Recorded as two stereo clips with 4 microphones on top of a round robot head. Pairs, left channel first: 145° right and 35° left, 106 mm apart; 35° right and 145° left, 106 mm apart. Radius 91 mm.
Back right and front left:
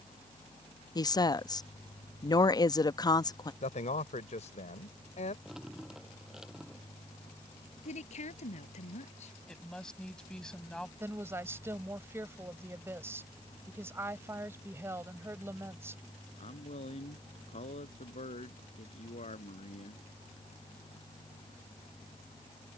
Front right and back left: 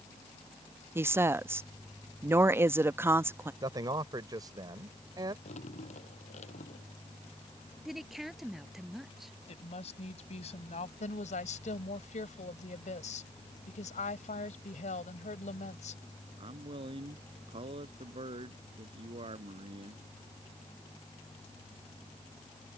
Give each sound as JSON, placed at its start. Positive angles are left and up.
{"t": 0.9, "sound": "a woman speaking", "azimuth_deg": -160}
{"t": 3.6, "sound": "a man speaking", "azimuth_deg": -160}
{"t": 5.5, "sound": "dripping", "azimuth_deg": -50}
{"t": 7.8, "sound": "a woman speaking", "azimuth_deg": -130}
{"t": 9.5, "sound": "a woman speaking", "azimuth_deg": -60}
{"t": 11.0, "sound": "a woman speaking", "azimuth_deg": -35}
{"t": 16.4, "sound": "a man speaking", "azimuth_deg": -175}